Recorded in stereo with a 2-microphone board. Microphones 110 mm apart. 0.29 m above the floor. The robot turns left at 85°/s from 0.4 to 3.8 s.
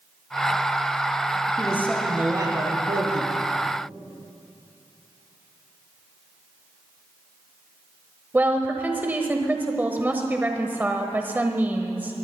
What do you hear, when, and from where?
1.6 s a man speaking: 35° left, 4 m; by 3.5 s 135° right, 4 m
8.3 s a woman speaking: 15° right (ahead or behind), 1.1 m